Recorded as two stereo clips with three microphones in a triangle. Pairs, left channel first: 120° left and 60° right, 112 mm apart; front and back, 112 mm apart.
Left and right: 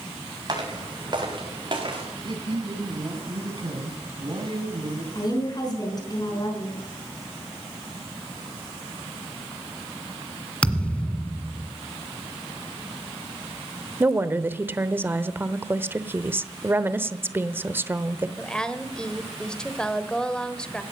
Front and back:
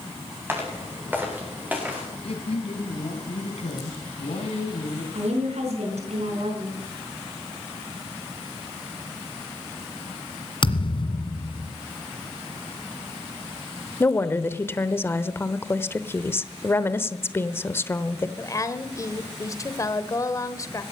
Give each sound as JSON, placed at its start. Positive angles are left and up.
{"t": 0.5, "sound": "footsteps", "azimuth_deg": -110, "distance_m": 8.5}
{"t": 2.2, "sound": "a man speaking", "azimuth_deg": -15, "distance_m": 3.0}
{"t": 5.2, "sound": "a woman speaking", "azimuth_deg": 175, "distance_m": 5.5}
{"t": 10.6, "sound": "a thud", "azimuth_deg": 40, "distance_m": 1.7}
{"t": 14.0, "sound": "a woman speaking", "azimuth_deg": -25, "distance_m": 0.8}
{"t": 18.4, "sound": "a woman speaking", "azimuth_deg": 40, "distance_m": 1.2}